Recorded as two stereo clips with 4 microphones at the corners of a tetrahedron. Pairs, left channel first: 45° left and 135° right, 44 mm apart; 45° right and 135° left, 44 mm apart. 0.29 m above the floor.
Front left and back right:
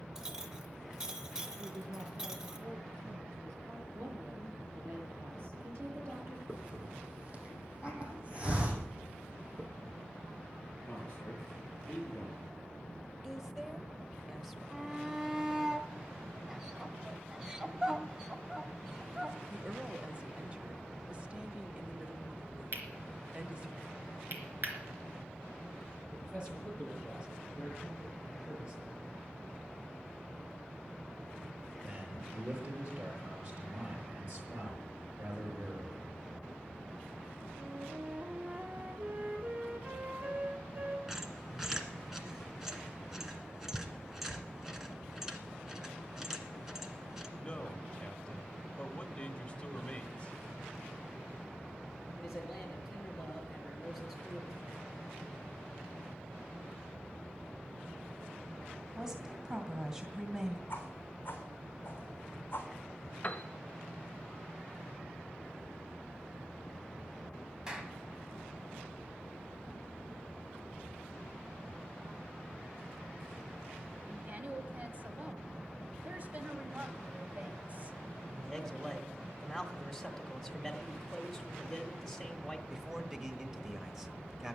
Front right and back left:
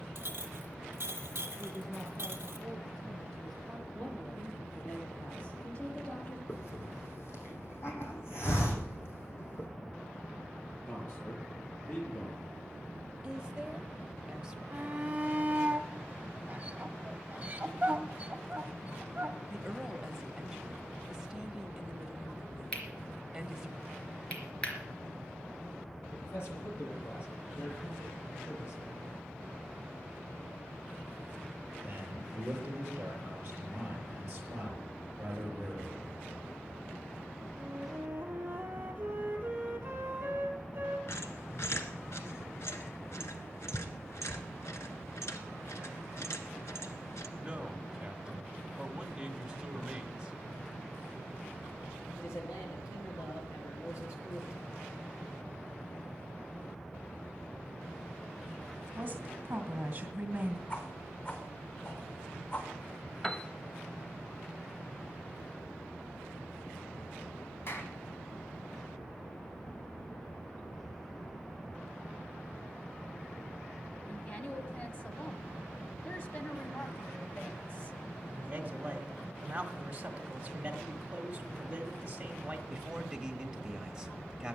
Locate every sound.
0.1 s a clink: 155° left, 2 m
1.6 s a woman speaking: 130° right, 8.5 m
3.9 s a woman speaking: 110° right, 6 m
6.5 s a hiss: 75° right, 3.5 m
10.8 s a man speaking: 15° right, 5 m
13.2 s a woman speaking: 145° left, 1.0 m
14.7 s a shout: 165° left, 1.2 m
19.5 s a woman speaking: 160° right, 1.0 m
22.7 s cutlery clinking: 105° right, 3 m
26.1 s a man speaking: 65° right, 7 m
31.8 s a man speaking: 165° right, 7 m
37.5 s a flute: straight behind, 2 m
41.1 s a squeak: 55° right, 1.7 m
47.4 s a man speaking: 80° left, 1.2 m
52.2 s a man speaking: 50° right, 6.5 m
59.0 s a woman speaking: 155° left, 2 m
60.7 s a whoosh: 5° left, 3 m
63.2 s a piano: 35° left, 0.6 m
67.7 s a clap: 65° right, 1.9 m
74.1 s a woman speaking: 95° right, 1.4 m
78.4 s a man speaking: 140° left, 1.4 m
82.7 s a man speaking: 165° left, 1.2 m